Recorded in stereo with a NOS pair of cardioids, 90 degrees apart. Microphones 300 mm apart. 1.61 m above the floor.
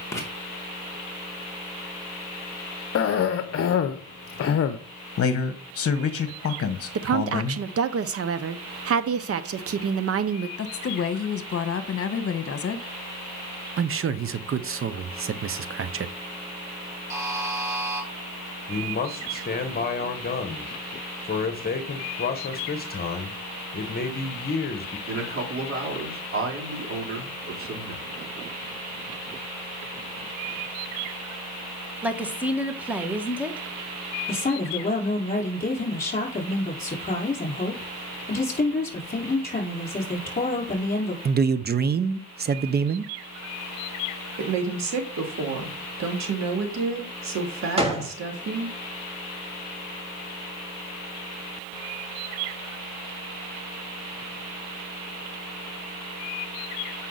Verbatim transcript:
Later, Sir Richard Hawkins. The prompt action of Douglas, however, had the effect of keeping the mining... That's the way he was brought up, and everybody does it. I'm sure he's a good soul, said Missus Cratchit. We must stand by our guns, for if they can crush us this time, it may be years. In a couple of hours, I am the owner of Silver. Like a scene in a play, isn't it? The sight of the well-known writing gave him a shock of mingled surprise and hope, and his fingers were faintly tremulous as they tore open the envelope. Do you dream? Said the demon. It made him sick before. Don't you know it did? So fat and stuffy.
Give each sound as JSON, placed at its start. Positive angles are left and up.
{"t": 0.1, "sound": "writing", "azimuth_deg": 10, "distance_m": 2.5}
{"t": 3.0, "sound": "a cough", "azimuth_deg": 50, "distance_m": 0.8}
{"t": 5.2, "sound": "a man speaking", "azimuth_deg": 45, "distance_m": 1.2}
{"t": 7.0, "sound": "a woman speaking", "azimuth_deg": -45, "distance_m": 1.0}
{"t": 10.6, "sound": "a woman speaking", "azimuth_deg": 45, "distance_m": 1.3}
{"t": 13.8, "sound": "a man speaking", "azimuth_deg": -40, "distance_m": 0.9}
{"t": 17.1, "sound": "a buzzer", "azimuth_deg": -10, "distance_m": 2.5}
{"t": 18.7, "sound": "a man speaking", "azimuth_deg": 30, "distance_m": 1.4}
{"t": 25.1, "sound": "a man speaking", "azimuth_deg": -40, "distance_m": 3.5}
{"t": 32.0, "sound": "a woman speaking", "azimuth_deg": -5, "distance_m": 1.7}
{"t": 34.3, "sound": "a woman speaking", "azimuth_deg": 25, "distance_m": 4.5}
{"t": 41.2, "sound": "a man speaking", "azimuth_deg": -30, "distance_m": 0.8}
{"t": 44.4, "sound": "a woman speaking", "azimuth_deg": -60, "distance_m": 2.5}
{"t": 47.8, "sound": "a gunshot", "azimuth_deg": -20, "distance_m": 3.0}